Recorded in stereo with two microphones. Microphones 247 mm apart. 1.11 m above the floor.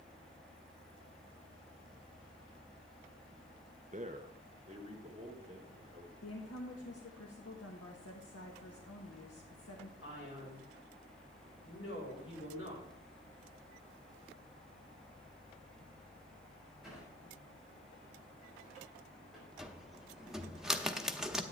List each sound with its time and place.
3.9 s a man speaking: 30° right (ahead or behind), 0.6 m; by 6.1 s 25° right (ahead or behind), 3 m
6.2 s a woman speaking: 75° left (ahead or behind), 1.3 m
10.0 s a man speaking: 55° left (ahead or behind), 4.5 m
16.8 s a sliding door: centre (ahead or behind), 6 m
19.6 s a cupboard door: centre (ahead or behind), 0.9 m